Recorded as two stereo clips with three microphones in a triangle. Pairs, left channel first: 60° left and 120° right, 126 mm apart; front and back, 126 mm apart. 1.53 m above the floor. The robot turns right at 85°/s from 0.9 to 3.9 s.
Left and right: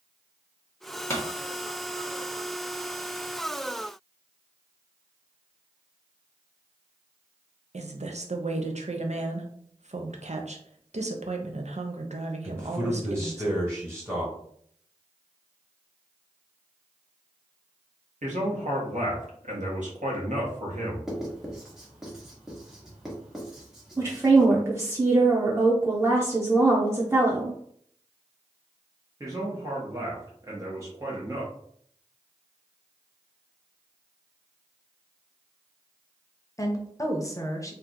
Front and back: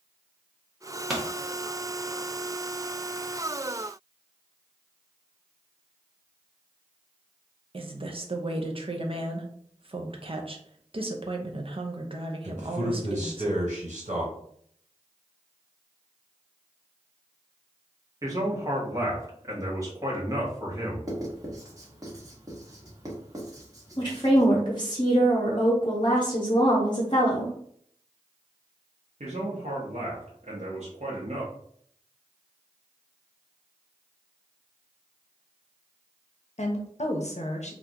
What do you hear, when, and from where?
1.1 s a pop: 100° left, 0.9 m; by 1.2 s 110° left, 0.9 m
7.7 s a woman speaking: 140° right, 0.6 m
12.4 s a man speaking: 170° left, 1.4 m
18.2 s a man speaking: 120° right, 1.2 m
21.1 s writing: 160° left, 1.0 m
24.0 s a woman speaking: 50° right, 0.6 m
29.2 s a man speaking: straight behind, 0.8 m
36.6 s a woman speaking: straight ahead, 0.6 m